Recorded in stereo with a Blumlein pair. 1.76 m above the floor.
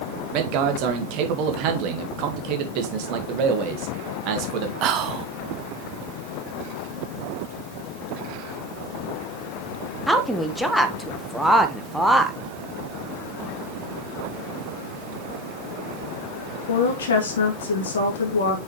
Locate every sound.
0.3 s a man speaking: 40° right, 1.9 m
4.8 s whispering: 35° right, 1.0 m
10.1 s a woman speaking: straight ahead, 1.3 m
16.7 s a woman speaking: 65° left, 2.5 m